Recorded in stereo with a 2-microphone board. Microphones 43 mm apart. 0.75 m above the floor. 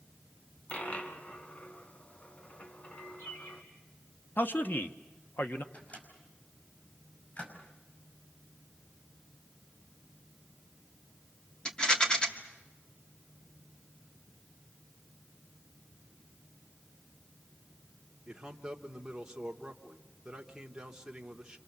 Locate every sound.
0.7 s a dropped coin: 30° left (ahead or behind), 1.6 m
2.9 s a bird: 65° left (ahead or behind), 4.5 m
4.4 s a man speaking: 45° left (ahead or behind), 1.2 m
5.7 s a microwave: 40° left (ahead or behind), 5 m
11.7 s a rattle: 20° left (ahead or behind), 2 m
18.3 s a man speaking: 15° right (ahead or behind), 1.5 m